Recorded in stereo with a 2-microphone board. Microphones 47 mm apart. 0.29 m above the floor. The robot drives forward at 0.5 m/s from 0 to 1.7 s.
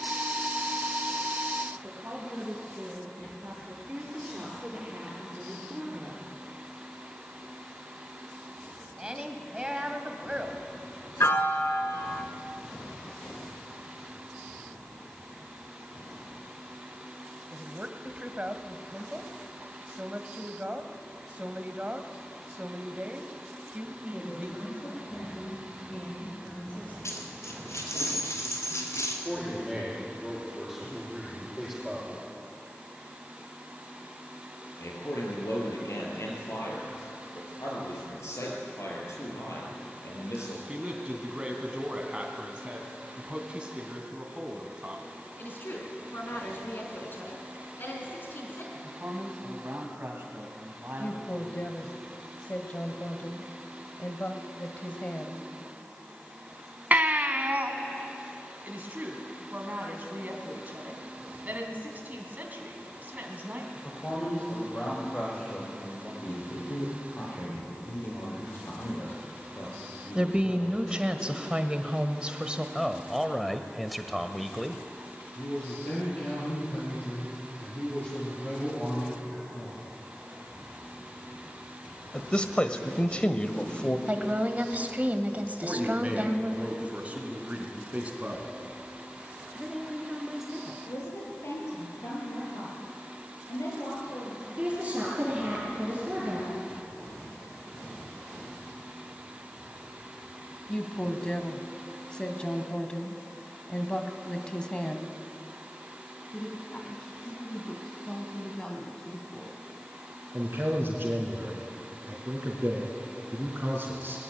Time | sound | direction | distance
1.8 | a woman speaking | 45° right (ahead or behind) | 4.5 m
3.9 | a woman speaking | 35° right (ahead or behind) | 5 m
9.0 | a woman speaking | 20° right (ahead or behind) | 2 m
11.2 | a piano | 70° left (ahead or behind) | 1.4 m
17.5 | a woman speaking | 30° right (ahead or behind) | 1.5 m
24.1 | a woman speaking | 25° left (ahead or behind) | 9 m
27.1 | a dropped coin | 85° left | 3.5 m
29.2 | a man speaking | centre (ahead or behind) | 9.5 m
34.8 | a man speaking | 80° left | 6 m
40.7 | a man speaking | 25° right (ahead or behind) | 2 m
45.4 | a woman speaking | 45° left (ahead or behind) | 3.5 m
48.8 | a man speaking | 45° right (ahead or behind) | 2.5 m
51.0 | a woman speaking | 35° left (ahead or behind) | 1.5 m
56.9 | a baby crying | 40° right (ahead or behind) | 1.2 m
58.6 | a woman speaking | 35° right (ahead or behind) | 3 m
63.8 | a man speaking | 30° left (ahead or behind) | 9.5 m
66.2 | a man speaking | 45° left (ahead or behind) | 9 m
70.2 | a woman speaking | 20° right (ahead or behind) | 1.0 m
72.8 | a man speaking | centre (ahead or behind) | 0.9 m
75.3 | a man speaking | 35° left (ahead or behind) | 7 m
82.1 | a man speaking | 25° left (ahead or behind) | 1.1 m
84.1 | a woman speaking | 35° right (ahead or behind) | 1.4 m
85.6 | a man speaking | 25° right (ahead or behind) | 3.5 m
89.5 | a woman speaking | 5° right (ahead or behind) | 3.5 m
90.9 | a woman speaking | 75° left (ahead or behind) | 7.5 m
94.6 | a woman speaking | 30° right (ahead or behind) | 6 m
100.7 | a woman speaking | 20° left (ahead or behind) | 1.7 m
106.3 | a woman speaking | 20° left (ahead or behind) | 1.8 m
110.3 | a man speaking | 45° right (ahead or behind) | 3.5 m